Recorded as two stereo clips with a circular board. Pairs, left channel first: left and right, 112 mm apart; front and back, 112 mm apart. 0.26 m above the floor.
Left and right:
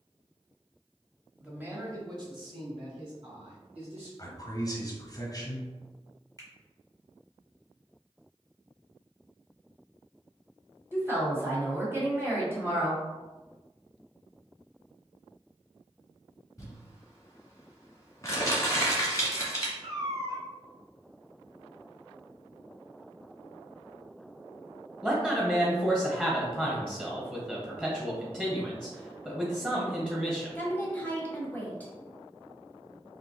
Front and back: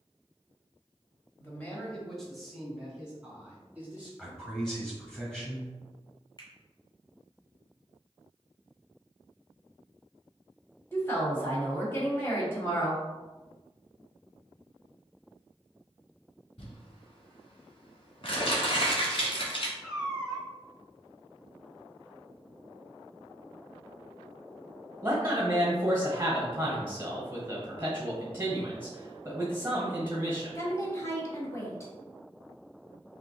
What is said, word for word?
The manner in which the scene met his eye is described. I praise his perfection. You fellows I know are getting married tomorrow. Let not a man force a habit upon himself with a perpetual continuance, but with some intermission. Feminine height and weight.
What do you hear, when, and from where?
1.4 s a man speaking: 20° right, 1.0 m; by 4.1 s 105° right, 3 m
4.2 s a man speaking: 75° left, 1.4 m
6.4 s a finger snap: 40° right, 1.5 m
10.9 s a woman speaking: 45° right, 1.7 m
16.6 s crumpling: 30° left, 1.2 m
19.8 s a cat meowing: 100° right, 1.2 m
25.0 s a man speaking: 140° right, 1.3 m
30.6 s a woman speaking: 30° left, 1.1 m